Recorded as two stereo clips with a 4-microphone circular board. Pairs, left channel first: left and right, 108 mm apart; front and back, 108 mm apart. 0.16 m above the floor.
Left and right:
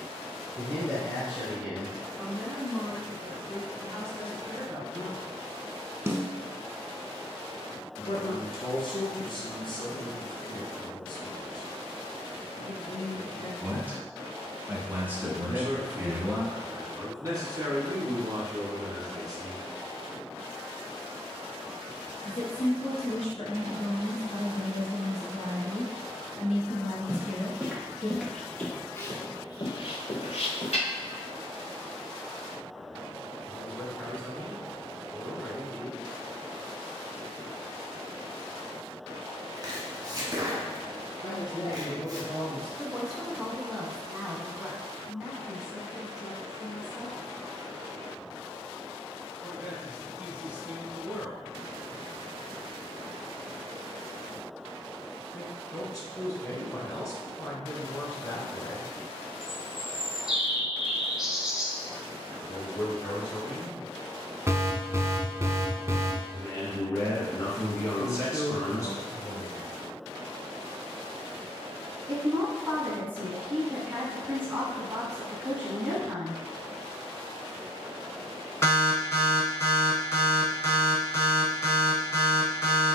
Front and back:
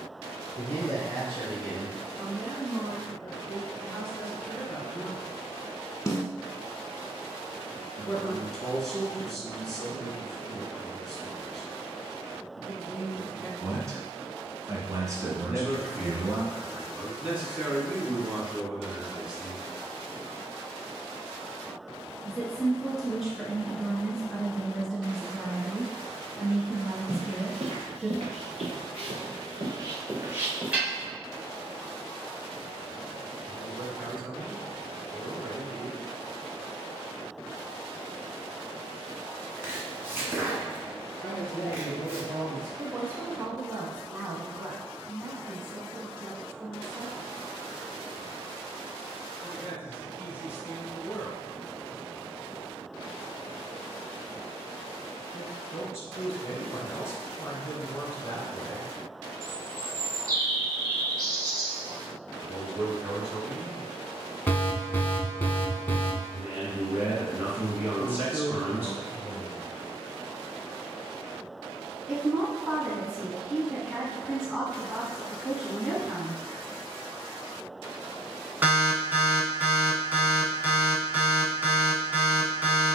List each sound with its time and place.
0.6 s a man speaking: 45° left, 1.4 m; by 2.0 s 60° left, 1.9 m
2.2 s a woman speaking: 175° right, 1.5 m
3.8 s a woman speaking: 70° right, 1.2 m
6.1 s a snare drum: 40° right, 0.6 m
8.0 s a man speaking: 85° left, 1.6 m
13.6 s a man speaking: 150° right, 1.2 m
15.5 s a man speaking: 105° right, 1.2 m
22.2 s a woman speaking: 90° left, 2.0 m
27.1 s footsteps: 160° right, 1.6 m; by 30.9 s 100° left, 1.3 m
33.5 s a man speaking: 165° left, 1.6 m
39.6 s chopping: 120° right, 1.3 m
41.2 s a man speaking: 70° left, 1.7 m
42.8 s a woman speaking: 170° right, 1.1 m
45.1 s a woman speaking: 165° right, 1.4 m
49.4 s a man speaking: 25° right, 1.4 m
55.3 s a man speaking: 50° left, 1.6 m
59.4 s a bird: 170° right, 0.8 m
62.4 s a man speaking: 105° left, 2.0 m
64.5 s an alarm: 55° right, 0.8 m
66.3 s a man speaking: 120° left, 1.9 m
68.0 s a man speaking: 65° left, 1.5 m
72.1 s a woman speaking: 110° right, 1.2 m
78.6 s an alarm: 125° left, 1.1 m